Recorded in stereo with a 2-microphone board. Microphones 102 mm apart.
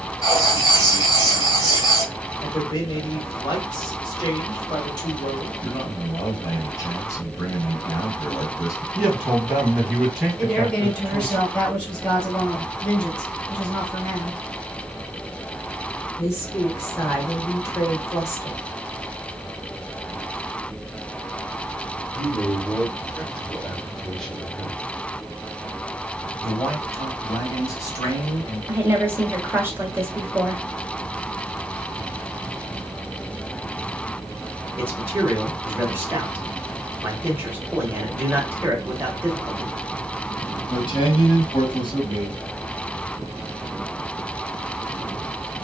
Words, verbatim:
Have there been any flights exchanged by the two roads? You're not in a wildland chance of bringing them down here like this. You have told them that you would take the If arrogated to herself that which is God's alone, vengeance, which is not for man. They speak side and we trade fluster. You made a more practical application of her. The white-topped wagons strain and... I had never seen her crushed like this before. Its material is rather stout. My pincers pulling at it do not tear it without difficulty. D'Artagnan and Porthos obeyed.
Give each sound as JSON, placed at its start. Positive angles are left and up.
{"t": 0.2, "sound": "writing", "side_deg": 35, "distance_m": 1.9}
{"t": 2.4, "sound": "a man speaking", "side_deg": 45, "distance_m": 1.5}
{"t": 5.6, "sound": "a man speaking", "side_deg": 30, "distance_m": 1.3}
{"t": 8.9, "sound": "a man speaking", "side_deg": 0, "distance_m": 2.0}
{"t": 10.4, "sound": "a woman speaking", "side_deg": 10, "distance_m": 1.7}
{"t": 16.2, "sound": "a woman speaking", "side_deg": 30, "distance_m": 1.3}
{"t": 22.2, "sound": "a man speaking", "side_deg": 5, "distance_m": 1.0}
{"t": 26.4, "sound": "a man speaking", "side_deg": 30, "distance_m": 1.7}
{"t": 28.7, "sound": "a woman speaking", "side_deg": -20, "distance_m": 0.9}
{"t": 34.8, "sound": "a man speaking", "side_deg": -20, "distance_m": 1.1}
{"t": 40.7, "sound": "a man speaking", "side_deg": 50, "distance_m": 1.5}